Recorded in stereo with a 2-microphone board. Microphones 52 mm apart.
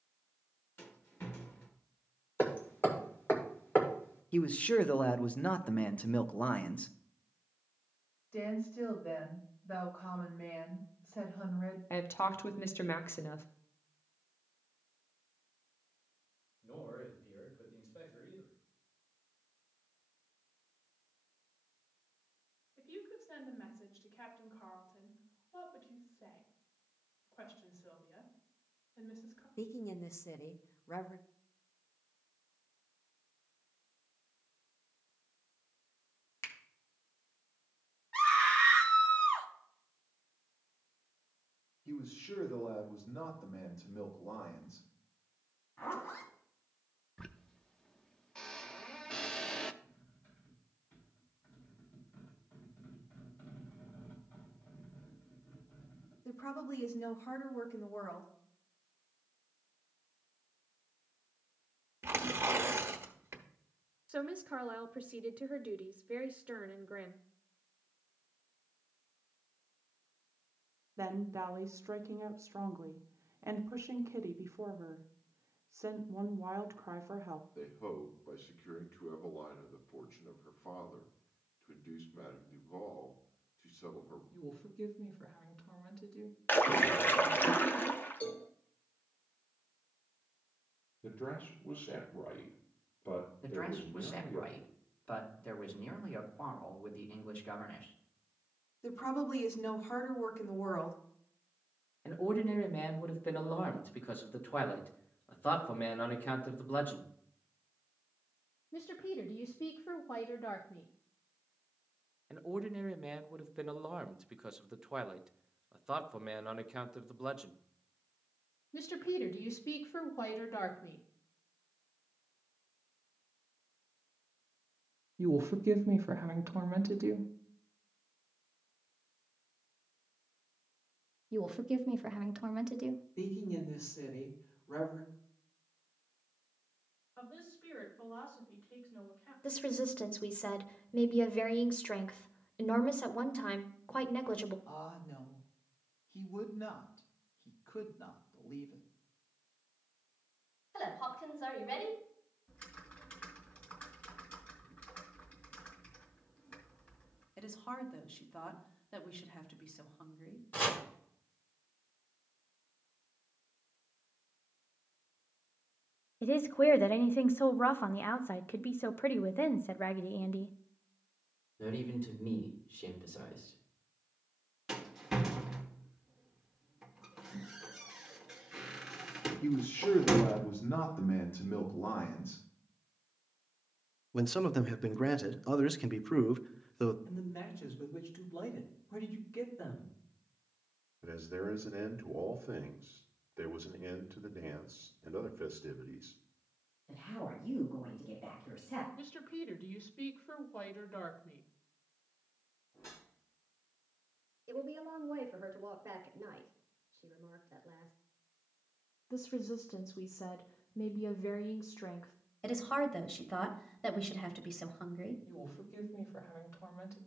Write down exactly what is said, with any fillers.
He was sure the lad was not the man to milk lions. "Stand still, then, thou common man," said Hunred. "I have talked with Mister Maxineff." Nor, it appeared, could the inspector either. "If you could send a message to Captain Carleton, what would you say?" questioned Sylvia. And Missus Car- Speaking in this city, Reverend He was sure the lad was not the man to milk lions. There probably is no harder work in the world. So Miss Carlyle proceeded to her duties, very stern and grim. Then Dolly, striking out strongly, and pushing Kitty before her, sent one wild cry for help. They hoped, by securing to Evelina the fortune of her father, to induce Madame Duval to settle her. "You will forgive me for having tormented you?" The dress was set right, but the there dress was, was set a... right, but there was nearly a quarrel with the English governess. There probably is no harder work in the world. An ordinary man would have been alarmed because of the twilight, a thoughtful man on account of the bludgeon. "Mister Peter, do you speak for white or dark meat?" An ordinary man would have been alarmed because of the twilight, a thoughtful man on account of the bludgeon. "Mister Peter, do you speak for white or dark meat?" "You will forgive me for having tormented you?" "You will forgive me for having tormented you?" Speaking in this city, Reverend... Of this spirit philosophy takes no account. This resistance, we said, may be of varying strength, enormous at one time, quite negligible. Ah, no. He would not, he could not believe it. "Hello, Hopkins, are you ready?" It is hard, though, she thought, that we should have to be so hungry. "It is queer that anything so rough on the outside could be so pretty within," said Raggedy Andy. "Not even to me," she emphasized. He was sure the lad was not the man to milk lions. When some of them have been granted, others can be proved, though... And the matches with which to light it, where did you get them? But as there is an end to all things, there was an end to the dance and other festivities. But how are you going to get back yourself?" "Mister Peter, do you speak for white or dark meat?" "It will be a long way for her to walk back at night," she remarked at last. This resistance, we said, may be of varying strength. It is hard, though, she thought, that we should have to be so hungry. "You will forgive me for having tormented..."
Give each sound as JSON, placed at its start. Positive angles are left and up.
{"t": 0.8, "sound": "a rattle", "side_deg": 50, "distance_m": 1.7}
{"t": 2.4, "sound": "hammering", "side_deg": 45, "distance_m": 1.7}
{"t": 4.3, "sound": "a man speaking", "side_deg": 25, "distance_m": 0.6}
{"t": 8.3, "sound": "a woman speaking", "side_deg": 40, "distance_m": 5.5}
{"t": 11.9, "sound": "a woman speaking", "side_deg": 50, "distance_m": 0.6}
{"t": 16.6, "sound": "a man speaking", "side_deg": 80, "distance_m": 6.0}
{"t": 22.8, "sound": "a woman speaking", "side_deg": 80, "distance_m": 6.0}
{"t": 29.6, "sound": "a woman speaking", "side_deg": 65, "distance_m": 0.8}
{"t": 36.4, "sound": "a finger snap", "side_deg": 65, "distance_m": 1.3}
{"t": 38.1, "sound": "a scream", "side_deg": 25, "distance_m": 1.8}
{"t": 41.9, "sound": "a man speaking", "side_deg": 80, "distance_m": 5.0}
{"t": 45.8, "sound": "a zipper", "side_deg": 55, "distance_m": 2.0}
{"t": 47.2, "sound": "a squeak", "side_deg": 15, "distance_m": 0.5}
{"t": 49.8, "sound": "cutlery clinking", "side_deg": 40, "distance_m": 5.0}
{"t": 56.2, "sound": "a woman speaking", "side_deg": 65, "distance_m": 1.7}
{"t": 62.0, "sound": "tearing paper", "side_deg": -55, "distance_m": 1.1}
{"t": 64.1, "sound": "a woman speaking", "side_deg": -25, "distance_m": 0.5}
{"t": 71.0, "sound": "a woman speaking", "side_deg": -70, "distance_m": 0.6}
{"t": 77.5, "sound": "a man speaking", "side_deg": 80, "distance_m": 2.5}
{"t": 84.3, "sound": "a woman speaking", "side_deg": 15, "distance_m": 2.5}
{"t": 86.5, "sound": "a splash", "side_deg": 40, "distance_m": 0.6}
{"t": 88.2, "sound": "a cowbell", "side_deg": 40, "distance_m": 2.5}
{"t": 91.0, "sound": "a man speaking", "side_deg": 40, "distance_m": 3.5}
{"t": 93.4, "sound": "a man speaking", "side_deg": 30, "distance_m": 2.5}
{"t": 98.8, "sound": "a woman speaking", "side_deg": 55, "distance_m": 1.3}
{"t": 102.0, "sound": "a man speaking", "side_deg": 35, "distance_m": 1.7}
{"t": 108.7, "sound": "a woman speaking", "side_deg": 65, "distance_m": 0.7}
{"t": 112.3, "sound": "a man speaking", "side_deg": -10, "distance_m": 0.6}
{"t": 118.7, "sound": "a woman speaking", "side_deg": 70, "distance_m": 1.0}
{"t": 125.2, "sound": "a woman speaking", "side_deg": -65, "distance_m": 0.5}
{"t": 131.3, "sound": "a woman speaking", "side_deg": -10, "distance_m": 0.8}
{"t": 133.2, "sound": "a woman speaking", "side_deg": 70, "distance_m": 4.0}
{"t": 137.2, "sound": "a woman speaking", "side_deg": 40, "distance_m": 6.0}
{"t": 139.4, "sound": "a woman speaking", "side_deg": 25, "distance_m": 1.0}
{"t": 144.7, "sound": "a woman speaking", "side_deg": 60, "distance_m": 1.8}
{"t": 150.7, "sound": "a woman speaking", "side_deg": 75, "distance_m": 4.5}
{"t": 152.5, "sound": "typing on a keyboard", "side_deg": 40, "distance_m": 1.9}
{"t": 157.4, "sound": "a woman speaking", "side_deg": 15, "distance_m": 1.5}
{"t": 160.5, "sound": "chopping", "side_deg": 35, "distance_m": 1.4}
{"t": 166.2, "sound": "a woman speaking", "side_deg": 45, "distance_m": 0.6}
{"t": 171.6, "sound": "a man speaking", "side_deg": 40, "distance_m": 4.0}
{"t": 174.7, "sound": "a rattle", "side_deg": -10, "distance_m": 1.3}
{"t": 179.4, "sound": "a man speaking", "side_deg": 45, "distance_m": 0.9}
{"t": 184.1, "sound": "a man speaking", "side_deg": 5, "distance_m": 0.5}
{"t": 187.1, "sound": "a man speaking", "side_deg": 65, "distance_m": 3.0}
{"t": 191.0, "sound": "a man speaking", "side_deg": -45, "distance_m": 1.0}
{"t": 196.9, "sound": "a woman speaking", "side_deg": 75, "distance_m": 5.0}
{"t": 198.9, "sound": "a woman speaking", "side_deg": 35, "distance_m": 1.1}
{"t": 202.7, "sound": "a whoosh", "side_deg": 80, "distance_m": 4.0}
{"t": 204.5, "sound": "a woman speaking", "side_deg": -70, "distance_m": 1.0}
{"t": 209.1, "sound": "a woman speaking", "side_deg": 75, "distance_m": 0.6}
{"t": 212.4, "sound": "a woman speaking", "side_deg": 25, "distance_m": 1.1}
{"t": 215.2, "sound": "a woman speaking", "side_deg": 85, "distance_m": 5.0}